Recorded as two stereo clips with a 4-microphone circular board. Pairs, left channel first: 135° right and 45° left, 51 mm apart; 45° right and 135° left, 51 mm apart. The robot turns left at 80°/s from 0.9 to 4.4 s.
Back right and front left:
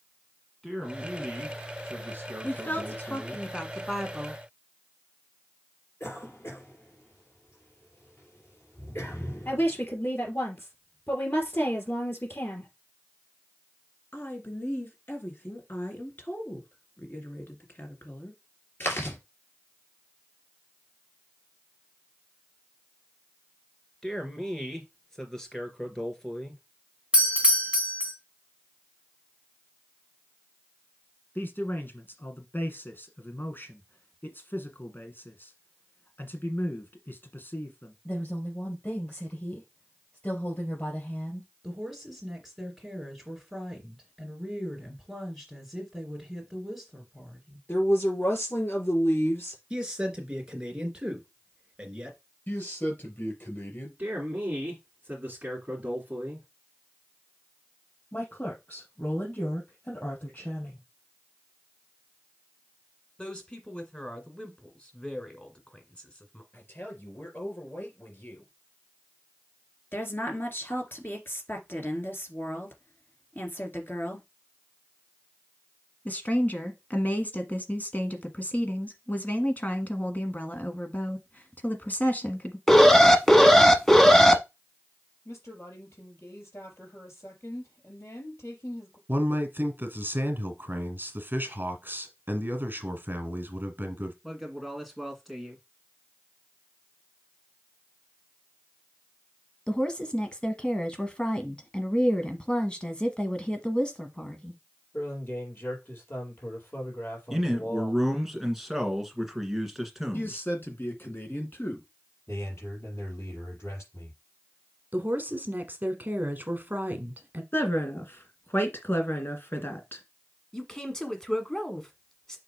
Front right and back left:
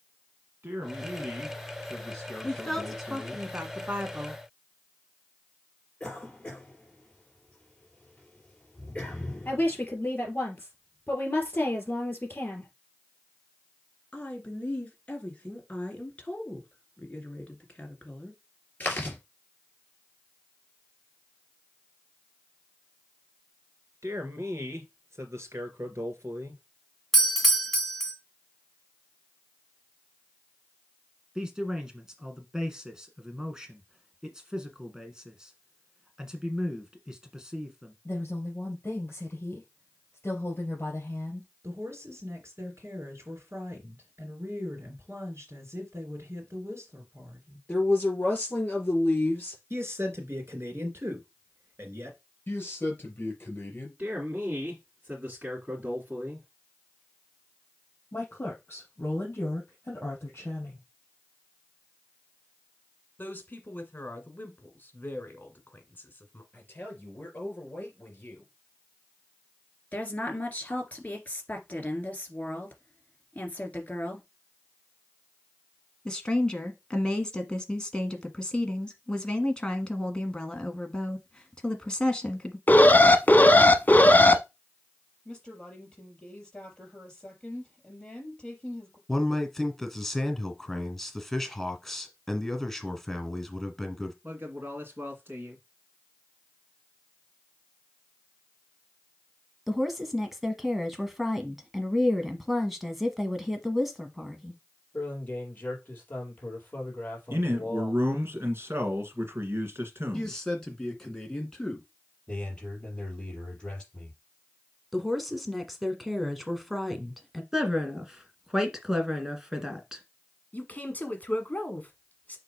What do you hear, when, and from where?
0.6 s a man speaking: 145° left, 1.8 m; by 3.4 s 60° right, 1.8 m
2.4 s a woman speaking: 105° right, 1.7 m; by 4.4 s 100° left, 1.7 m
6.0 s a cough: 110° right, 4.5 m
9.4 s a woman speaking: 100° right, 3 m
14.1 s a woman speaking: 105° right, 2.5 m
18.8 s chewing: 100° right, 3 m
24.0 s a man speaking: 145° left, 2 m
27.1 s a doorbell: 40° left, 2.0 m
31.4 s a man speaking: 150° right, 1.4 m
38.0 s a woman speaking: 90° right, 3.5 m
41.6 s a woman speaking: 135° left, 3 m
47.7 s a woman speaking: 100° right, 3 m
49.7 s a man speaking: 115° left, 2.5 m
52.5 s a man speaking: 90° right, 3.5 m
54.0 s a man speaking: 90° left, 2 m
58.1 s a woman speaking: 85° right, 3.5 m
63.2 s a man speaking: 80° right, 2 m
66.5 s a man speaking: 95° right, 3.5 m
69.9 s a woman speaking: 100° right, 2 m
76.0 s a woman speaking: 110° right, 1.4 m
82.7 s an alarm: 60° right, 0.8 m
85.2 s a woman speaking: 115° right, 4.5 m
89.1 s a man speaking: 40° left, 1.5 m
94.2 s a man speaking: 130° left, 2.5 m
99.7 s a woman speaking: 140° right, 1.2 m
104.9 s a man speaking: 95° right, 4 m
107.3 s a man speaking: 130° left, 1.8 m
110.1 s a man speaking: 120° right, 2 m
112.3 s a man speaking: 110° right, 4.5 m
114.9 s a woman speaking: 45° left, 1.3 m
117.5 s a woman speaking: 145° right, 1.8 m
120.5 s a man speaking: 65° right, 1.4 m